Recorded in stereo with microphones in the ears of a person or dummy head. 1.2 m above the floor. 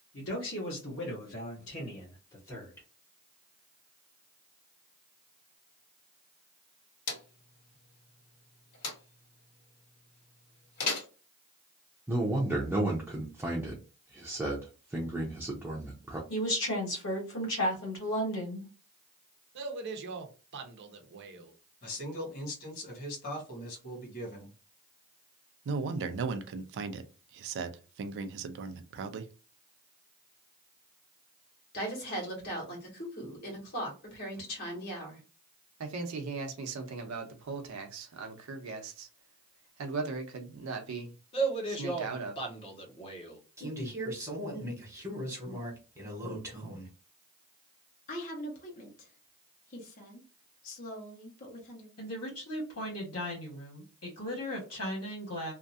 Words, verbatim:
Eudoxia was the widow of Valentinian the Third. No wonder no one could find it, he said, fingering his adornment properly. He was transferred from Chatham to London. Oh, it is your bundle that wailed. A single instance of his thoughtfulness will be given. No wonder no one couldn't find it, he said, fingering his adornment proudly. Diva's head looked out like a cuckoo in a clock preparing to chime the hour. I fancy he asked me something about the poll tax on curb guests, and whether it could not be oh, it is your out of. bundle that wailed. Came to hear someone make a humorous remark in a low tone. I have an appointment, he said, slowly but with energy. In the richly appointed dining room, a glitter of china and glass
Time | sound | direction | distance
0.1 | a man speaking | 65° left (ahead or behind) | 1.3 m
7.1 | a drawer | 55° left (ahead or behind) | 1.7 m
12.1 | a man speaking | 5° right (ahead or behind) | 0.6 m
16.3 | a woman speaking | 65° left (ahead or behind) | 1.4 m
19.6 | a man speaking | 60° right (ahead or behind) | 0.9 m
21.8 | a man speaking | 50° left (ahead or behind) | 1.7 m
25.6 | a man speaking | 70° right (ahead or behind) | 0.6 m
31.7 | a woman speaking | 55° left (ahead or behind) | 1.6 m
35.8 | a man speaking | 75° right (ahead or behind) | 0.8 m
41.3 | a man speaking | 30° left (ahead or behind) | 1.2 m
43.6 | a man speaking | 15° right (ahead or behind) | 1.6 m
48.1 | a woman speaking | 45° left (ahead or behind) | 1.2 m
52.0 | a woman speaking | 70° left (ahead or behind) | 1.5 m